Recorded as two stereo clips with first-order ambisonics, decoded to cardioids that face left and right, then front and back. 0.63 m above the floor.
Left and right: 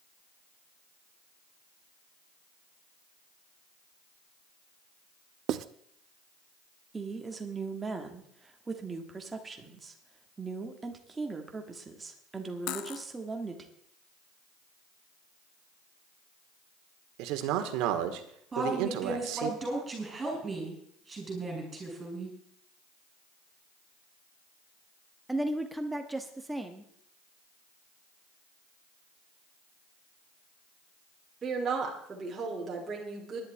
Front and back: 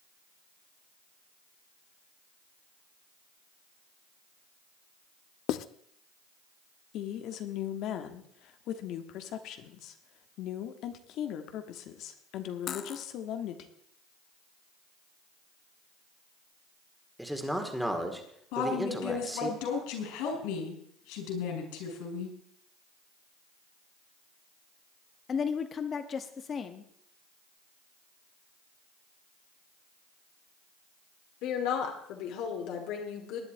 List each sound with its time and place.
5.5 s writing: 40° right, 0.6 m
6.9 s a woman speaking: 15° right, 1.5 m
12.7 s cutlery clinking: 60° left, 0.7 m
17.2 s a man speaking: 90° right, 1.7 m
18.5 s a woman speaking: 15° right, 5.5 m
25.3 s a woman speaking: 10° right, 1.1 m
31.4 s a woman speaking: 20° right, 2.5 m